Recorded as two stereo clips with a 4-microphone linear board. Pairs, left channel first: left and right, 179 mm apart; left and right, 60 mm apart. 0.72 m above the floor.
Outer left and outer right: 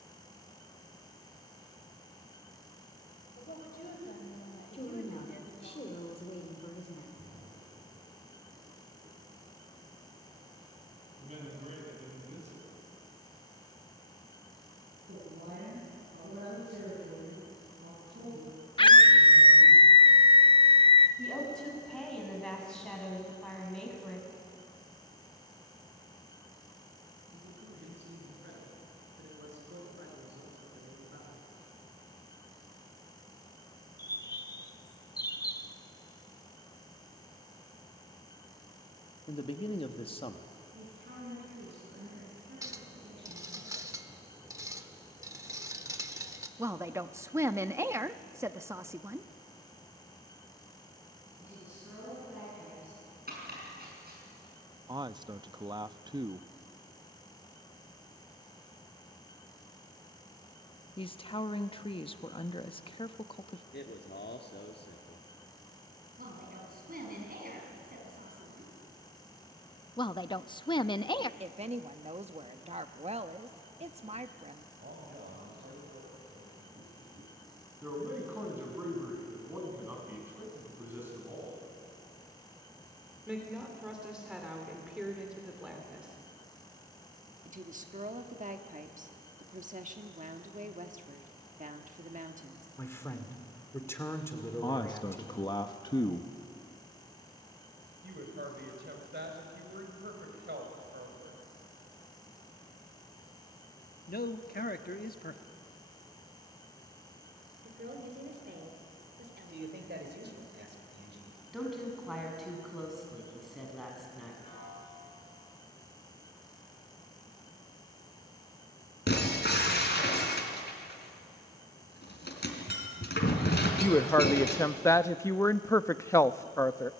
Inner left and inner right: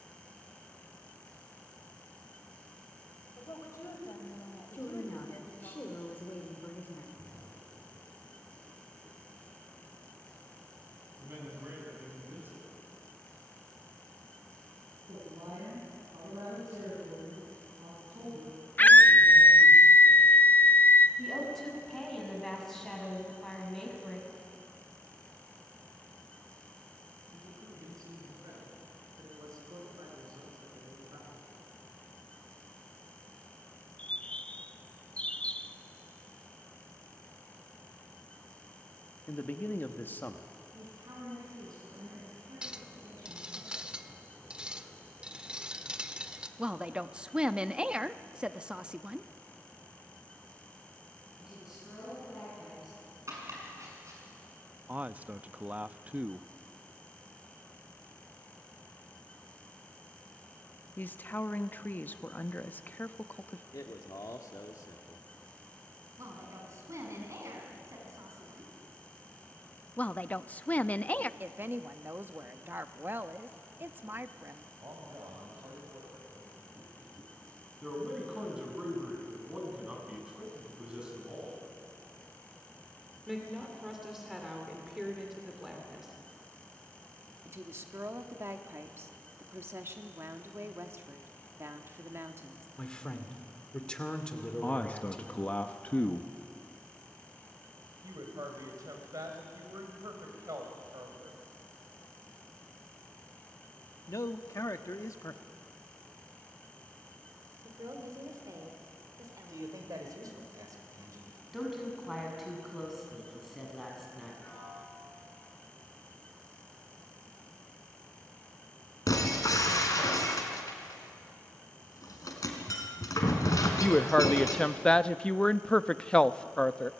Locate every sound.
3.4 s a woman speaking: 55° left (ahead or behind), 4.5 m
4.7 s a woman speaking: 35° left (ahead or behind), 2.5 m
7.2 s a splash: 30° right (ahead or behind), 7 m
11.2 s a man speaking: 40° right (ahead or behind), 7 m
15.1 s a woman speaking: 75° right (ahead or behind), 7 m
18.8 s a scream: 30° left (ahead or behind), 0.8 m
21.2 s a woman speaking: 5° left (ahead or behind), 6 m
27.3 s a man speaking: 80° right, 7 m
34.0 s a bird: 20° left (ahead or behind), 0.7 m
39.3 s a man speaking: 30° left (ahead or behind), 1.3 m
40.8 s a woman speaking: 75° right (ahead or behind), 6 m
42.6 s a clink: 20° right (ahead or behind), 1.1 m
46.6 s a woman speaking: 15° right (ahead or behind), 0.8 m
51.4 s a woman speaking: 10° right (ahead or behind), 9 m
53.3 s chopping: 60° right (ahead or behind), 6.5 m
54.9 s a man speaking: 25° right (ahead or behind), 0.6 m
61.0 s a woman speaking: 30° left (ahead or behind), 0.8 m
63.7 s a man speaking: 65° left (ahead or behind), 1.3 m
66.2 s a woman speaking: 55° right (ahead or behind), 5.5 m
70.0 s a woman speaking: 25° left (ahead or behind), 0.6 m
71.4 s a woman speaking: 35° right (ahead or behind), 0.9 m
74.8 s a man speaking: 70° right (ahead or behind), 4 m
77.8 s a man speaking: 10° right (ahead or behind), 6 m
83.3 s a woman speaking: 5° right (ahead or behind), 2.5 m
87.5 s a woman speaking: 45° right (ahead or behind), 1.3 m
92.8 s a man speaking: 15° left (ahead or behind), 2 m
94.6 s a man speaking: 25° left (ahead or behind), 1.0 m
98.0 s a woman speaking: 70° right (ahead or behind), 4 m
104.1 s a man speaking: 60° left (ahead or behind), 1.1 m
107.6 s a woman speaking: 70° right (ahead or behind), 3 m
109.5 s a man speaking: 75° right (ahead or behind), 3.5 m
111.5 s a woman speaking: centre (ahead or behind), 5.5 m
114.4 s a piano: 30° left (ahead or behind), 9 m
119.1 s breaking glass: 70° left (ahead or behind), 3.5 m
123.8 s a woman speaking: 15° left (ahead or behind), 0.5 m